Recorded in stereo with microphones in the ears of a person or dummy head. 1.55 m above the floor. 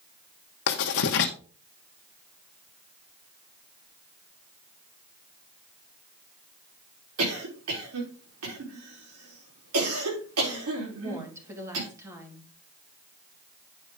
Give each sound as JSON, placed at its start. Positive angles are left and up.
{"t": 0.7, "sound": "writing", "side_deg": 55, "distance_m": 1.1}
{"t": 7.2, "sound": "a cough", "side_deg": -90, "distance_m": 4.0}
{"t": 11.0, "sound": "a woman speaking", "side_deg": -10, "distance_m": 2.5}